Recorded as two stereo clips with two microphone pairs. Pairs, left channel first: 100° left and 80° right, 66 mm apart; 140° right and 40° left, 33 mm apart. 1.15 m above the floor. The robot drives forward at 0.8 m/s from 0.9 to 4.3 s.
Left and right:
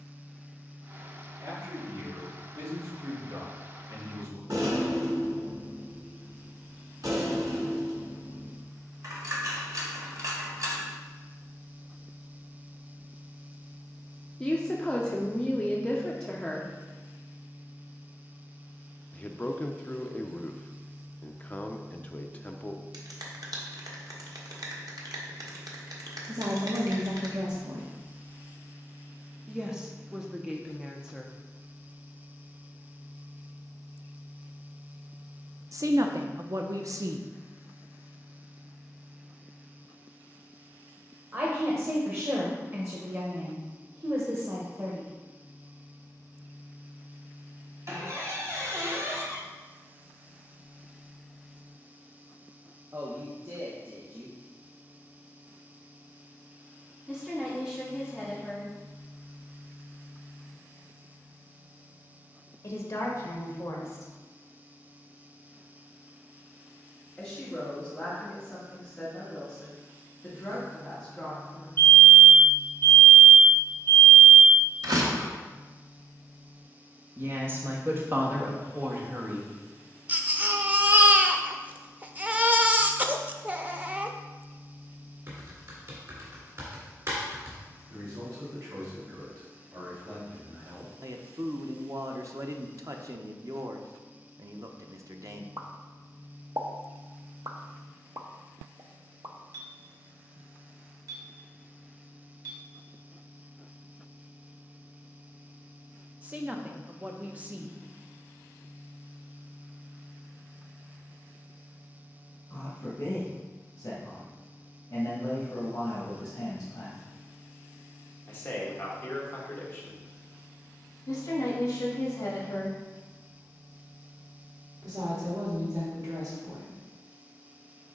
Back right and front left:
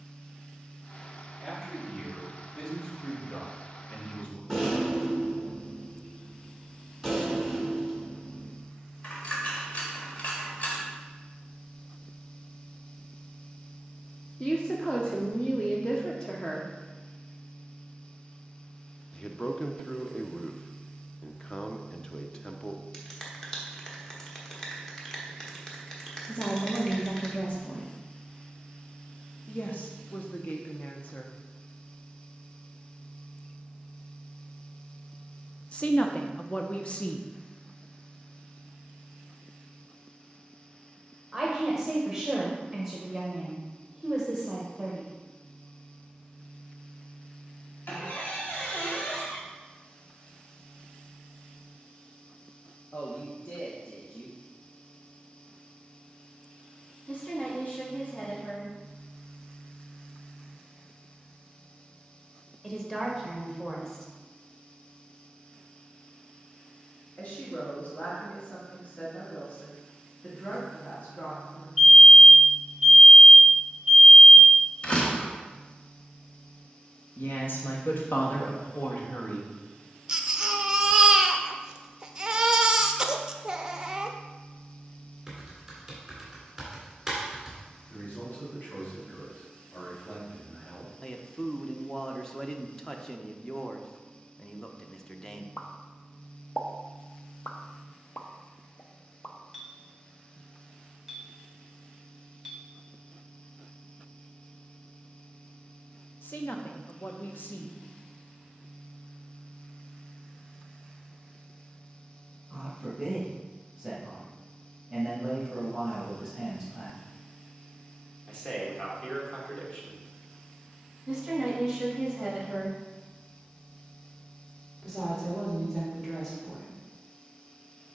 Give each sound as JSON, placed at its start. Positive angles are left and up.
{"t": 1.4, "sound": "a man speaking", "azimuth_deg": -50, "distance_m": 3.5}
{"t": 4.5, "sound": "a rattle", "azimuth_deg": -65, "distance_m": 1.3}
{"t": 9.0, "sound": "a dropped coin", "azimuth_deg": -105, "distance_m": 1.6}
{"t": 14.4, "sound": "a woman speaking", "azimuth_deg": 175, "distance_m": 0.7}
{"t": 19.1, "sound": "a man speaking", "azimuth_deg": 160, "distance_m": 0.6}
{"t": 22.9, "sound": "a finger snap", "azimuth_deg": -65, "distance_m": 1.3}
{"t": 26.3, "sound": "a woman speaking", "azimuth_deg": -95, "distance_m": 0.9}
{"t": 29.5, "sound": "a woman speaking", "azimuth_deg": -160, "distance_m": 0.6}
{"t": 35.7, "sound": "a woman speaking", "azimuth_deg": -90, "distance_m": 0.5}
{"t": 41.3, "sound": "a woman speaking", "azimuth_deg": -40, "distance_m": 1.0}
{"t": 47.9, "sound": "a squeak", "azimuth_deg": -125, "distance_m": 1.6}
{"t": 52.9, "sound": "a man speaking", "azimuth_deg": -130, "distance_m": 1.0}
{"t": 57.1, "sound": "a woman speaking", "azimuth_deg": -160, "distance_m": 3.0}
{"t": 62.6, "sound": "a woman speaking", "azimuth_deg": 140, "distance_m": 1.5}
{"t": 67.2, "sound": "a woman speaking", "azimuth_deg": 180, "distance_m": 1.9}
{"t": 71.8, "sound": "a fire alarm", "azimuth_deg": 150, "distance_m": 2.0}
{"t": 74.8, "sound": "a door slam", "azimuth_deg": -85, "distance_m": 1.1}
{"t": 77.2, "sound": "a woman speaking", "azimuth_deg": -135, "distance_m": 1.3}
{"t": 80.1, "sound": "a baby crying", "azimuth_deg": -20, "distance_m": 0.5}
{"t": 85.3, "sound": "typing on a keyboard", "azimuth_deg": -40, "distance_m": 2.5}
{"t": 87.9, "sound": "a man speaking", "azimuth_deg": -105, "distance_m": 3.5}
{"t": 91.0, "sound": "a man speaking", "azimuth_deg": -70, "distance_m": 0.7}
{"t": 95.6, "sound": "a pop", "azimuth_deg": -105, "distance_m": 0.7}
{"t": 99.5, "sound": "a clink", "azimuth_deg": -50, "distance_m": 1.3}
{"t": 106.2, "sound": "a woman speaking", "azimuth_deg": -145, "distance_m": 0.9}
{"t": 112.5, "sound": "a man speaking", "azimuth_deg": 135, "distance_m": 1.7}
{"t": 118.3, "sound": "a man speaking", "azimuth_deg": 160, "distance_m": 1.7}
{"t": 121.1, "sound": "a woman speaking", "azimuth_deg": 135, "distance_m": 1.5}
{"t": 124.8, "sound": "a woman speaking", "azimuth_deg": -60, "distance_m": 1.7}